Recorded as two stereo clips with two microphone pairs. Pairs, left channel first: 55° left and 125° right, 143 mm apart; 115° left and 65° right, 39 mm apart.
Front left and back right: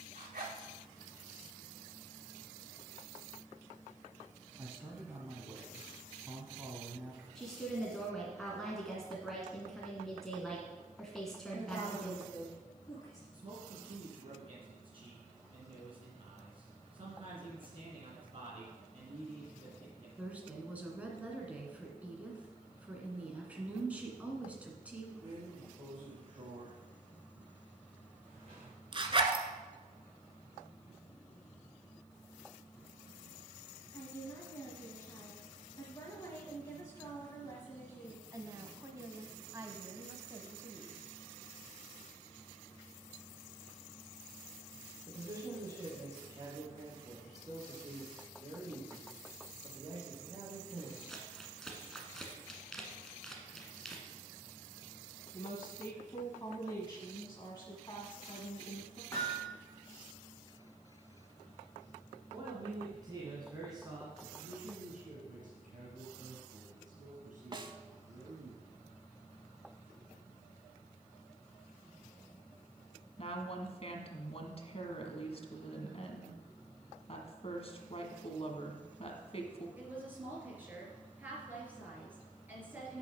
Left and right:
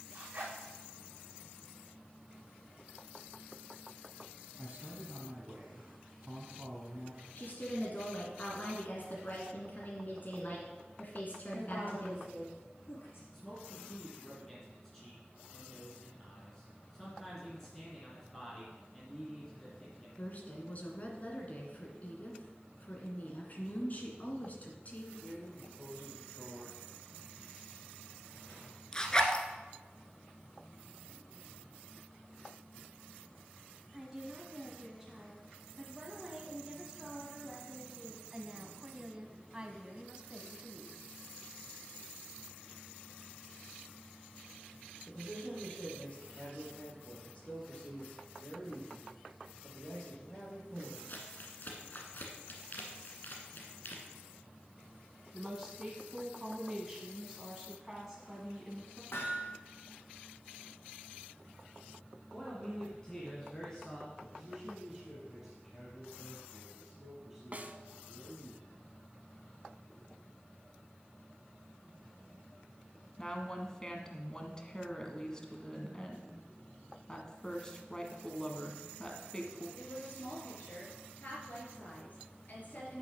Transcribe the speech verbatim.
I started on my way. I'm following up. She stood in the doorway, outlined against the bright incoming midday light, her face turned back to him. Smoke continued to rub against his cheek, and nose and eyes, sometimes even standing on his body and leading to the picnic. Thursday was a red letter day for Edith, for in the afternoon she always took tea with her. The most fateful combinations are surpassed by the imperfect. Boiled medium potatoes, very soft. Usually sugar makes the cabbage still perceived. Now one phantom, one terror at least within an end. That first rightful lover, that fateful. It was a small picture, half life size, and set in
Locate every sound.
0.1 s a zipper: 115° right, 3.5 m
4.6 s a man speaking: 70° right, 1.8 m
7.3 s a woman speaking: 145° left, 1.9 m
11.5 s a woman speaking: 120° left, 3.5 m
13.3 s a man speaking: 165° right, 2.5 m
20.2 s a woman speaking: 160° left, 2 m
25.2 s a drawer: 175° right, 5 m
28.9 s a zipper: 170° right, 1.1 m
33.9 s a woman speaking: 10° left, 1.5 m
38.3 s a woman speaking: 95° right, 1.1 m
45.1 s a man speaking: 170° left, 5 m
51.1 s crumpling: 145° left, 1.6 m
55.3 s a woman speaking: 20° left, 1.2 m
59.1 s hammering: 125° left, 3.5 m
62.3 s a man speaking: 175° right, 1.8 m
64.2 s a man speaking: 140° right, 4 m
67.5 s a snare drum: 90° right, 0.7 m
73.2 s a woman speaking: 55° left, 1.4 m
79.8 s a woman speaking: 160° left, 3.5 m